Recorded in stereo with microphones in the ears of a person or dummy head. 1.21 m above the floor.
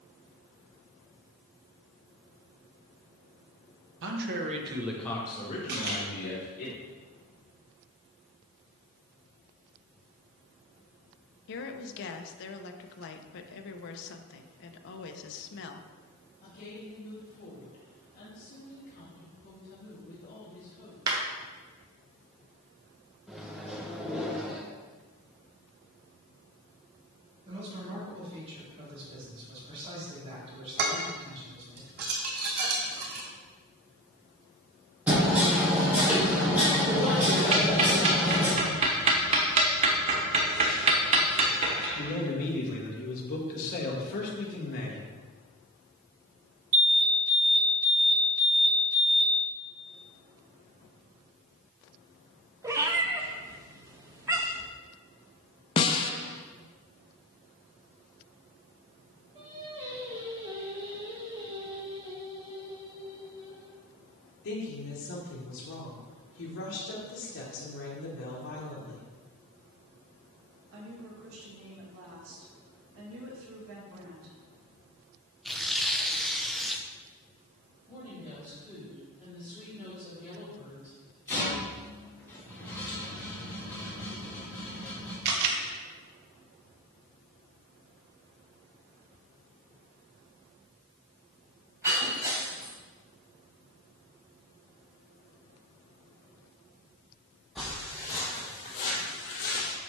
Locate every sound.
4.0 s a man speaking: 65° right (ahead or behind), 1.3 m; by 6.7 s 55° left (ahead or behind), 3 m
5.7 s a camera shutter: 55° right (ahead or behind), 1.8 m
11.5 s a woman speaking: 60° left (ahead or behind), 0.7 m
16.4 s a woman speaking: 45° left (ahead or behind), 2.5 m
21.1 s a clap: 20° right (ahead or behind), 1.1 m
23.3 s a microwave: 5° right (ahead or behind), 0.8 m
27.4 s a man speaking: 35° right (ahead or behind), 3 m
30.8 s dishes clattering: 50° right (ahead or behind), 1.4 m
35.1 s hammering: 10° right (ahead or behind), 2 m
37.5 s ticking: 35° right (ahead or behind), 1.1 m
42.0 s a man speaking: 45° left (ahead or behind), 1.6 m
46.7 s an alarm: 65° right (ahead or behind), 2 m
52.6 s a cat meowing: 15° right (ahead or behind), 0.5 m
55.8 s a snare drum: 25° left (ahead or behind), 0.6 m
59.4 s singing: 25° right (ahead or behind), 0.9 m
64.5 s a woman speaking: 70° left (ahead or behind), 1.2 m
70.7 s a woman speaking: 75° right (ahead or behind), 2.0 m
75.5 s tearing paper: centre (ahead or behind), 0.5 m
77.9 s a woman speaking: centre (ahead or behind), 3 m
81.3 s a rattle: 15° left (ahead or behind), 1.6 m
85.2 s a camera shutter: 65° right (ahead or behind), 1.1 m
91.8 s breaking glass: 15° right (ahead or behind), 2 m
97.6 s footsteps: centre (ahead or behind), 1.7 m; by 99.8 s 50° left (ahead or behind), 1.8 m